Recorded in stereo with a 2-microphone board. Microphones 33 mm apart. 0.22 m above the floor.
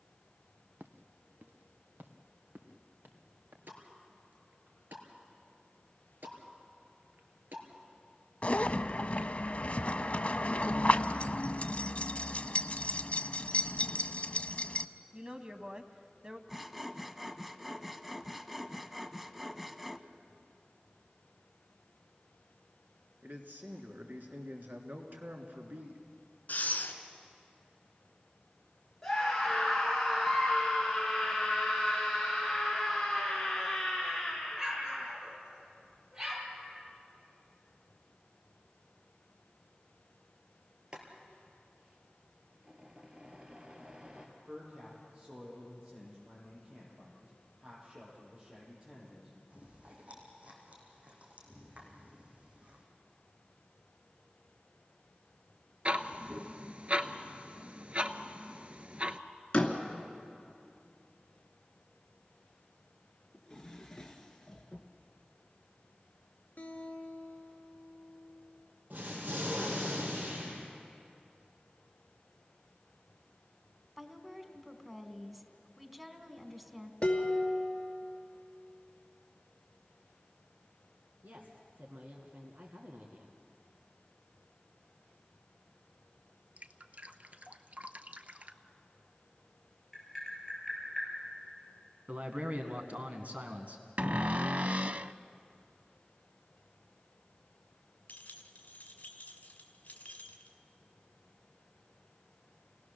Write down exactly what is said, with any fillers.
You know, dear boy, there were It is singular. These Indians have no term for B. Fur cap soiled and singed by many campfires, half sheltered with shaggy tendrils. By the word improprieties, we generally understand. Yes, said my young friend, I have an idea. The librarian walked on in silence.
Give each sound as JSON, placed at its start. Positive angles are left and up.
{"t": 0.8, "sound": "footsteps", "side_deg": -80, "distance_m": 1.2}
{"t": 3.7, "sound": "a pop", "side_deg": -65, "distance_m": 3.5}
{"t": 8.4, "sound": "a zipper", "side_deg": 45, "distance_m": 0.7}
{"t": 15.1, "sound": "a woman speaking", "side_deg": -30, "distance_m": 1.4}
{"t": 16.5, "sound": "sawing", "side_deg": -5, "distance_m": 0.9}
{"t": 23.2, "sound": "a man speaking", "side_deg": -65, "distance_m": 3.0}
{"t": 26.5, "sound": "breathing", "side_deg": 55, "distance_m": 1.9}
{"t": 29.0, "sound": "a scream", "side_deg": 10, "distance_m": 3.0}
{"t": 34.6, "sound": "an explosion", "side_deg": -15, "distance_m": 3.5}
{"t": 40.9, "sound": "boiling", "side_deg": -25, "distance_m": 3.5}
{"t": 44.5, "sound": "a man speaking", "side_deg": -25, "distance_m": 8.0}
{"t": 49.5, "sound": "chewing", "side_deg": -40, "distance_m": 4.5}
{"t": 55.9, "sound": "ticking", "side_deg": -40, "distance_m": 0.8}
{"t": 59.5, "sound": "a door slam", "side_deg": 35, "distance_m": 2.5}
{"t": 63.3, "sound": "a drawer", "side_deg": 15, "distance_m": 2.0}
{"t": 66.6, "sound": "a guitar", "side_deg": 50, "distance_m": 2.5}
{"t": 68.9, "sound": "an explosion", "side_deg": -55, "distance_m": 5.5}
{"t": 74.0, "sound": "a woman speaking", "side_deg": -5, "distance_m": 1.7}
{"t": 77.0, "sound": "dishes clattering", "side_deg": 35, "distance_m": 2.5}
{"t": 81.2, "sound": "a woman speaking", "side_deg": -60, "distance_m": 2.5}
{"t": 86.6, "sound": "dripping", "side_deg": -50, "distance_m": 0.9}
{"t": 89.9, "sound": "tapping", "side_deg": 10, "distance_m": 5.5}
{"t": 92.1, "sound": "a man speaking", "side_deg": -50, "distance_m": 1.8}
{"t": 94.0, "sound": "a cupboard door", "side_deg": -45, "distance_m": 0.5}
{"t": 98.1, "sound": "keys jangling", "side_deg": 55, "distance_m": 1.8}